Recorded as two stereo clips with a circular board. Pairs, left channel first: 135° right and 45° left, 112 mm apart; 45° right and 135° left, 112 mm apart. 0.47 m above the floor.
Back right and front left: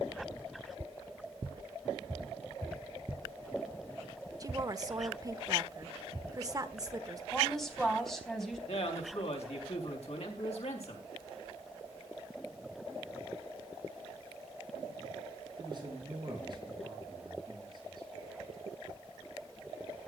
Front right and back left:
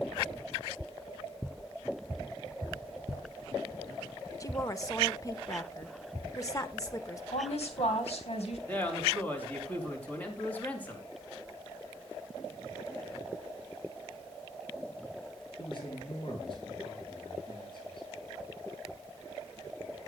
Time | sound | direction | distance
4.4 | a woman speaking | straight ahead | 1.2 m
7.3 | a woman speaking | 45° right | 3.5 m
8.7 | a man speaking | 120° right | 5 m
15.6 | a man speaking | 5° right | 6 m